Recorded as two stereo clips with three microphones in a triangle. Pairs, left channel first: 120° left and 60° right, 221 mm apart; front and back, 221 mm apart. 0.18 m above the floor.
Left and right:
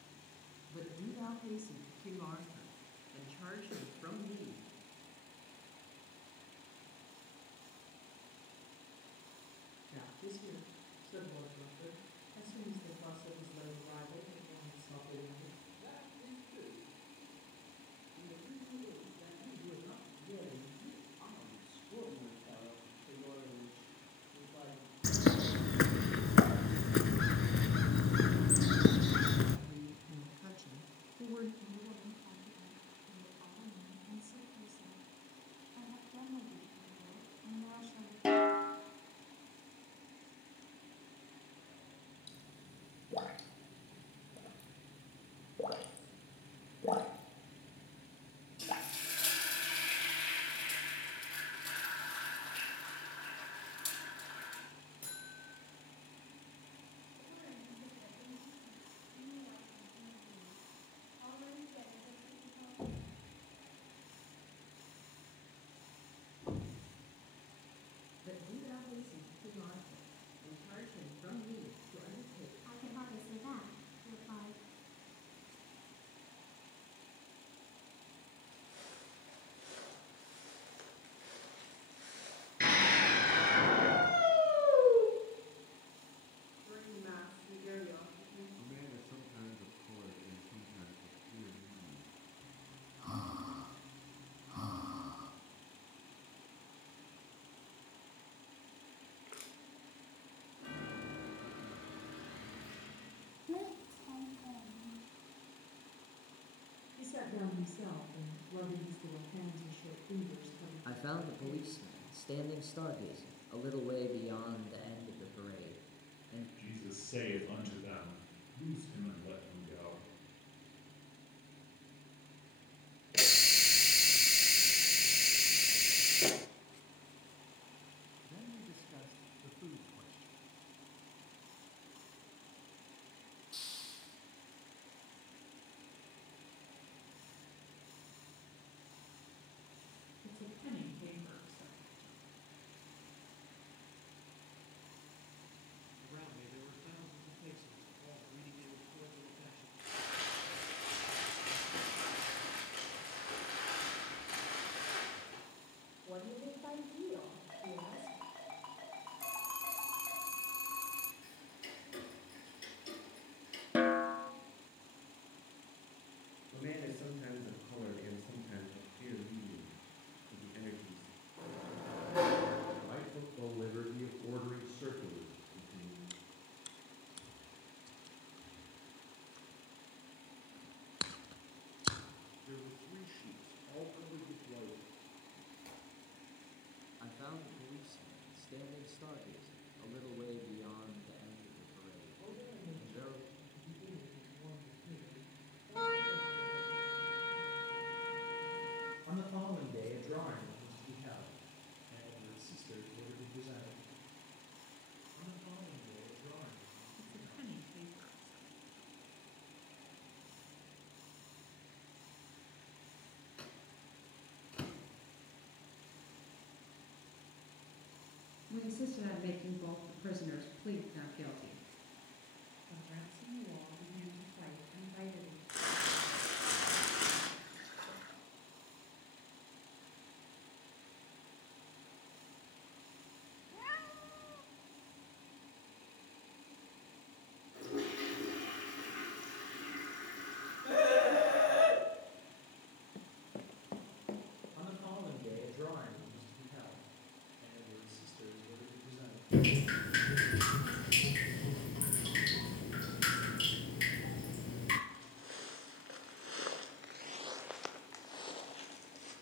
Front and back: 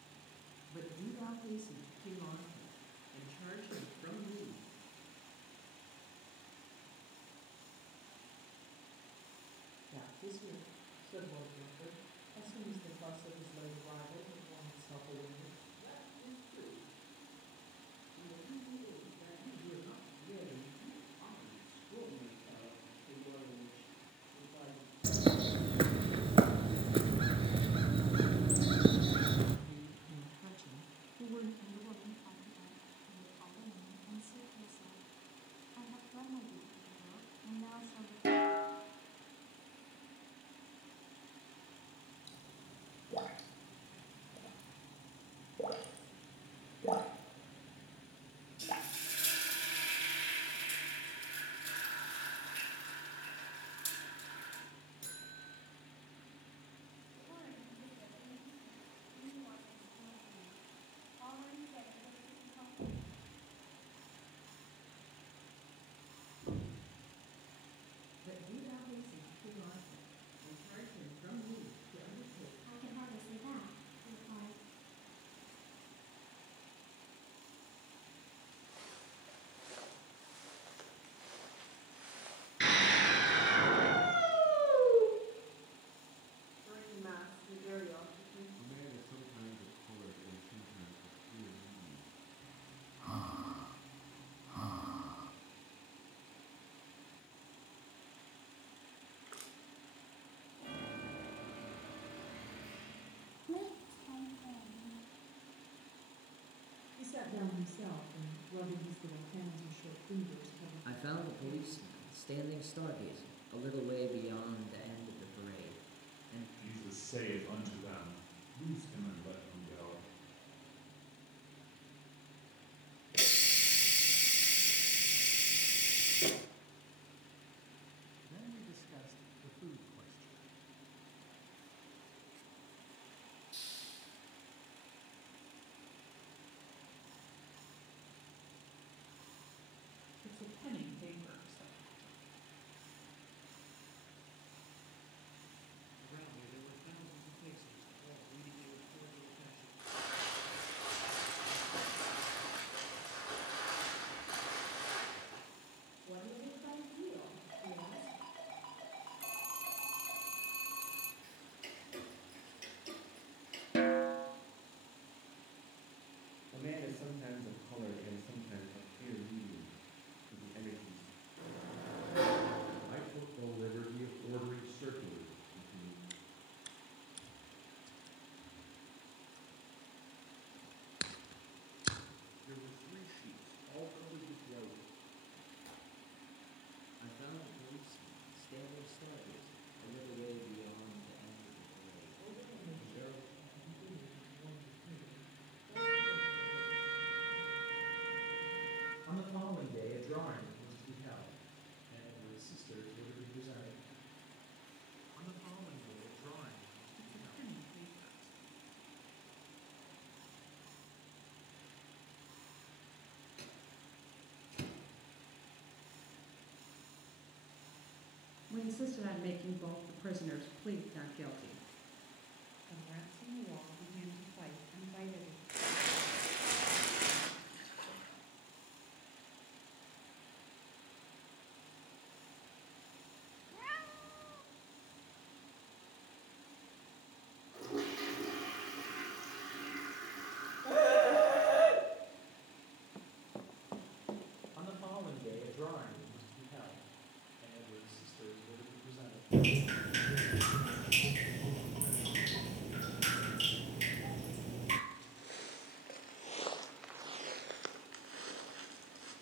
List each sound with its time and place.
0.7 s a woman speaking: 70° left, 1.7 m; by 4.7 s 15° left, 3 m
3.7 s a snare drum: 20° right, 2.5 m
9.9 s a woman speaking: 110° left, 4 m
15.8 s a man speaking: 20° right, 5 m
20.1 s a woman speaking: 50° left, 5 m
25.0 s a bird: 120° left, 0.7 m
29.7 s a woman speaking: 125° right, 1.4 m
31.6 s a woman speaking: 70° right, 1.8 m
38.2 s a snare drum: 145° right, 2.5 m
42.3 s a pop: 60° left, 1.8 m
48.6 s frying: 150° right, 6.5 m
55.0 s a buzzer: 20° left, 4.5 m
57.2 s a woman speaking: 85° right, 8 m
62.8 s a thud: 155° right, 1.6 m
68.2 s a woman speaking: 165° right, 2.5 m
72.7 s a woman speaking: 165° right, 1.9 m
78.4 s footsteps: 90° right, 7.5 m; by 82.5 s 100° right, 4 m
82.6 s a scream: 20° right, 2 m
86.7 s a woman speaking: 80° right, 7.5 m
88.6 s a man speaking: 125° right, 1.4 m
92.4 s breathing: 105° right, 1.2 m
99.3 s crushing: 170° left, 1.9 m
100.6 s a chime: 55° right, 5.5 m
103.5 s a child speaking: 20° right, 0.6 m
107.0 s a woman speaking: 145° left, 3.5 m
110.8 s a man speaking: straight behind, 1.5 m
116.6 s a man speaking: 75° left, 4 m
123.1 s a hiss: 30° left, 0.5 m
128.2 s a man speaking: 130° right, 1.0 m
133.5 s a hiss: 30° left, 3.5 m
140.2 s a woman speaking: 90° left, 6.5 m
146.0 s a man speaking: 25° right, 1.9 m
149.8 s crumpling: 70° left, 6.5 m
156.1 s a woman speaking: 150° right, 7.5 m
157.5 s a ringtone: 15° left, 7.5 m
159.2 s a phone ringing: 50° left, 0.8 m
161.2 s ticking: 135° left, 2.5 m
163.8 s a snare drum: 20° left, 0.8 m
166.5 s a man speaking: 105° left, 4 m
171.4 s a sliding door: 15° left, 7.5 m
172.8 s a man speaking: 160° right, 2.5 m
176.1 s chewing: 5° left, 0.9 m
182.5 s a man speaking: 155° left, 2.5 m
185.5 s tearing paper: 15° right, 4 m
187.0 s a man speaking: straight ahead, 1.4 m
192.2 s a woman speaking: 125° right, 6.5 m
195.8 s a trumpet: 170° right, 0.7 m
199.1 s a man speaking: 25° right, 3.5 m
205.2 s a man speaking: 90° right, 2.5 m
207.0 s a woman speaking: 20° left, 1.9 m
213.4 s a microwave: 160° right, 1.4 m
218.5 s a woman speaking: 90° left, 1.8 m
222.7 s a woman speaking: 90° right, 3 m
225.5 s crumpling: 130° left, 2.5 m
227.4 s a splash: 40° right, 0.9 m
233.5 s a cat meowing: 80° left, 0.6 m
237.5 s a toilet flushing: 90° right, 4.5 m
240.7 s a scream: 80° right, 6 m
242.9 s running footsteps: 75° left, 0.7 m; by 244.5 s 70° left, 2.0 m
244.6 s a man speaking: 85° right, 6.5 m
249.3 s dripping: 125° left, 1.0 m
254.9 s footsteps: 35° right, 3.5 m; by 259.1 s 175° left, 3.5 m